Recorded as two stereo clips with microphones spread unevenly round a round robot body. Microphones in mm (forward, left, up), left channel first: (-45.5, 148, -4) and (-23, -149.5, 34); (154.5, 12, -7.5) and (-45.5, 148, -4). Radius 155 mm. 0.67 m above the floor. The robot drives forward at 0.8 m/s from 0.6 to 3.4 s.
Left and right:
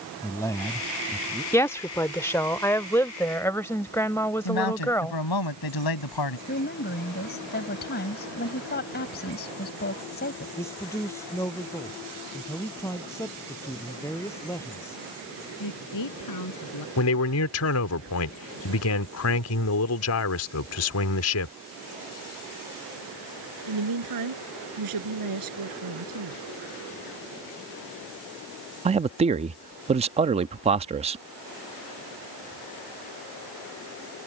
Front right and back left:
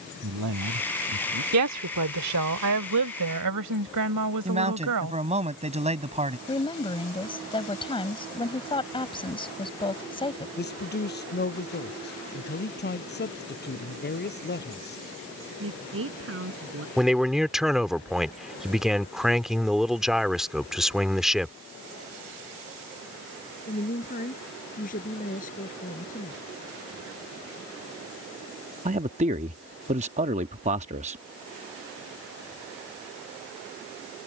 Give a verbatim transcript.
The lad. Yes, replied the shell. I have lived there ever since Grandma was he a mounted, little girl. For a moment, they delayed the party. Remembering this, there were times when he thought absence was both safest. This produced no result until he tried substituting various letters. When they were near turnover point, he began cranking the little gyroscope to swing the ship. In the meantime, you should be my escort home tonight. I have a theory, but it's utterly preposterous.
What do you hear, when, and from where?
0.2 s a man speaking: 175° left
1.5 s a woman speaking: 175° left
4.5 s a man speaking: 85° left
6.5 s a woman speaking: 35° left
10.6 s a man speaking: 15° left
15.6 s a woman speaking: 115° left
17.0 s a man speaking: 60° left
23.6 s a woman speaking: 100° right
28.9 s a man speaking: 155° right